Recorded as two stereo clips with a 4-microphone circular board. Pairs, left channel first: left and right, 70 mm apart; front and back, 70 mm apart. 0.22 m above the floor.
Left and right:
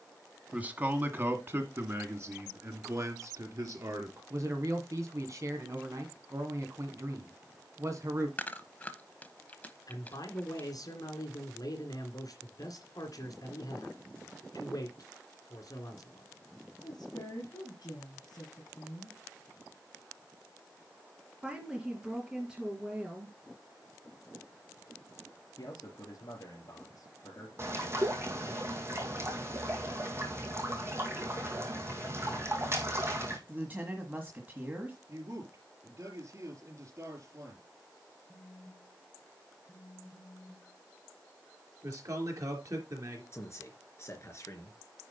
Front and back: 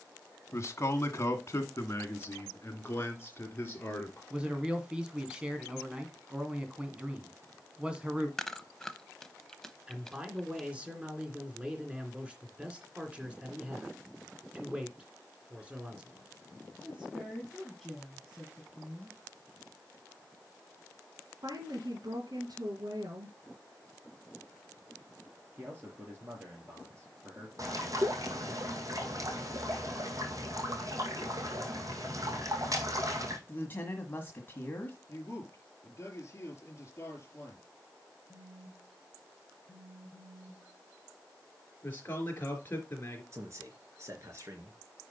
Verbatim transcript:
Raskolnikov took the magazine and glanced at his article. Was it a real feast we had shared an overnight, or only a quaint dream? Was Harut... And by the way, Sir Maleagans laid in ambush the best archers that he had, to wait for Sir Lancelot. That's very good, Jim, said the queen. Finally, he broke into a wail. He also put his mother in bonds for her. Lieutenant of Musketeers? He whooped and dug his heels into Star's flank. Raskolnikov took the magazine, said Pastrini.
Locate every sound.
0.5 s a man speaking: 30° right, 1.4 m; by 4.2 s 60° right, 3 m
4.3 s a man speaking: 110° right, 2.5 m
8.4 s chewing: 75° left, 0.8 m
9.9 s a man speaking: 105° left, 2.5 m
16.8 s a woman speaking: 90° left, 2.5 m
21.4 s a woman speaking: 175° right, 2 m
25.6 s a man speaking: 125° left, 4 m
27.6 s a bird: 140° right, 2 m
33.5 s a woman speaking: 45° right, 1.6 m
35.1 s a man speaking: 50° right, 4.5 m
38.3 s a phone buzzing: 55° right, 3.5 m
41.8 s a man speaking: 60° right, 3.5 m
43.3 s a man speaking: 140° left, 3 m